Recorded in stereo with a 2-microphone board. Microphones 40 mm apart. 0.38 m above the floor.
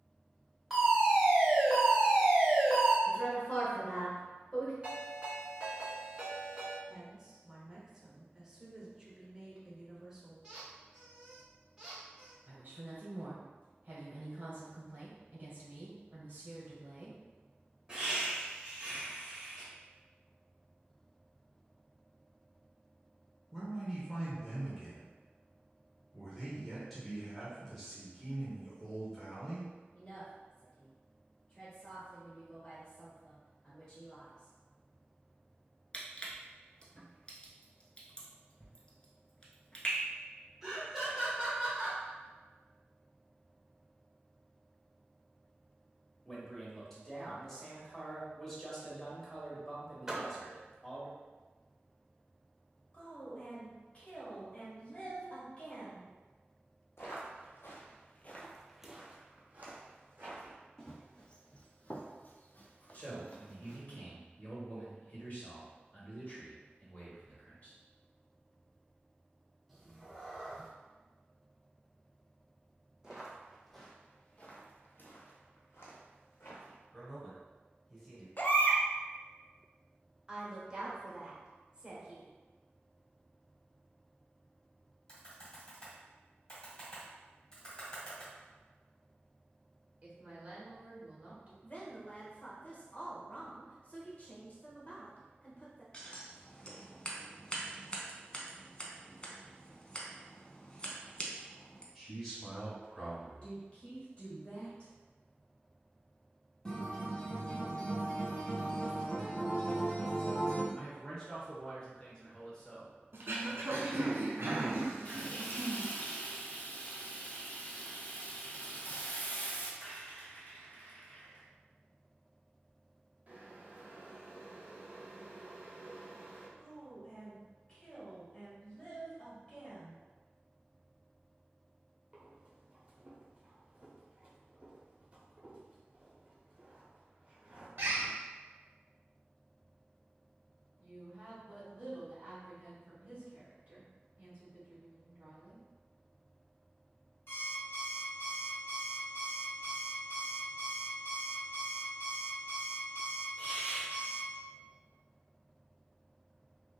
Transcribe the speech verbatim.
It's rather far for that, but we could... Hence, my maxim, as soon as it should be made a universal... I wish for nothing more. Have you any cause of complaint against me or Monsieur D'Herblay? Where might he find them again? Were they yet to be had for the seeking in the old valley? Enough, said he. Tread softly when you go by the sofa on which he lies. When Brian looked down, the sandcar was just a dun-colored bump in the desert. All Go and kill and live again. So, when the evening came, the old woman hid herself under the tree and waited for the currents. Run over. He's seen you. I looked out for that, said he. If my landlord will not do... Then the lad thought this all wrong, so he changed them about and put them... She smiled proudly. Did Keith do that? I've wrenched off the wires and things and hold it so. You have but little to apprehend from his character, answered the dragoon dryly.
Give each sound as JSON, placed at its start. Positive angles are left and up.
{"t": 0.7, "sound": "a fire alarm", "side_deg": 0, "distance_m": 1.8}
{"t": 3.1, "sound": "a woman speaking", "side_deg": 20, "distance_m": 1.0}
{"t": 4.8, "sound": "a ringtone", "side_deg": -30, "distance_m": 1.7}
{"t": 6.9, "sound": "a woman speaking", "side_deg": -20, "distance_m": 0.8}
{"t": 10.4, "sound": "a squeak", "side_deg": -15, "distance_m": 1.7}
{"t": 12.5, "sound": "a woman speaking", "side_deg": -45, "distance_m": 1.7}
{"t": 17.9, "sound": "laughter", "side_deg": -25, "distance_m": 1.7}
{"t": 23.5, "sound": "a man speaking", "side_deg": 0, "distance_m": 0.9}
{"t": 29.9, "sound": "a woman speaking", "side_deg": 15, "distance_m": 0.9}
{"t": 35.9, "sound": "crushing", "side_deg": 25, "distance_m": 0.8}
{"t": 40.6, "sound": "laughter", "side_deg": -15, "distance_m": 0.8}
{"t": 46.2, "sound": "a man speaking", "side_deg": 10, "distance_m": 1.2}
{"t": 50.1, "sound": "a door slam", "side_deg": -10, "distance_m": 0.6}
{"t": 52.9, "sound": "a woman speaking", "side_deg": 25, "distance_m": 1.6}
{"t": 57.0, "sound": "footsteps", "side_deg": 80, "distance_m": 1.5}
{"t": 60.8, "sound": "running footsteps", "side_deg": 20, "distance_m": 0.9}
{"t": 62.9, "sound": "a man speaking", "side_deg": 40, "distance_m": 1.5}
{"t": 69.7, "sound": "a cat meowing", "side_deg": 5, "distance_m": 1.2}
{"t": 73.0, "sound": "footsteps", "side_deg": -15, "distance_m": 1.1}
{"t": 76.9, "sound": "a man speaking", "side_deg": 5, "distance_m": 1.9}
{"t": 78.4, "sound": "a baby crying", "side_deg": 45, "distance_m": 0.6}
{"t": 80.3, "sound": "a woman speaking", "side_deg": -25, "distance_m": 1.0}
{"t": 85.1, "sound": "typing on a keyboard", "side_deg": 20, "distance_m": 1.7}
{"t": 90.0, "sound": "a woman speaking", "side_deg": -35, "distance_m": 1.0}
{"t": 91.6, "sound": "a woman speaking", "side_deg": 40, "distance_m": 1.0}
{"t": 95.9, "sound": "scissors", "side_deg": 25, "distance_m": 0.6}
{"t": 102.0, "sound": "a man speaking", "side_deg": 0, "distance_m": 1.8}
{"t": 103.4, "sound": "a woman speaking", "side_deg": 30, "distance_m": 1.6}
{"t": 106.7, "sound": "a guitar", "side_deg": 15, "distance_m": 1.0}
{"t": 110.7, "sound": "a man speaking", "side_deg": 20, "distance_m": 0.8}
{"t": 113.1, "sound": "throat clearing", "side_deg": -75, "distance_m": 0.8}
{"t": 115.0, "sound": "frying", "side_deg": 50, "distance_m": 0.8}
{"t": 119.8, "sound": "a rattle", "side_deg": 50, "distance_m": 1.8}
{"t": 123.3, "sound": "boiling", "side_deg": -45, "distance_m": 1.0}
{"t": 126.6, "sound": "a woman speaking", "side_deg": 20, "distance_m": 1.8}
{"t": 132.1, "sound": "breathing", "side_deg": -35, "distance_m": 1.0}
{"t": 137.8, "sound": "a bird", "side_deg": -60, "distance_m": 1.0}
{"t": 140.8, "sound": "a woman speaking", "side_deg": -40, "distance_m": 1.9}
{"t": 147.3, "sound": "an alarm clock", "side_deg": 70, "distance_m": 1.2}
{"t": 153.4, "sound": "a hiss", "side_deg": 35, "distance_m": 1.7}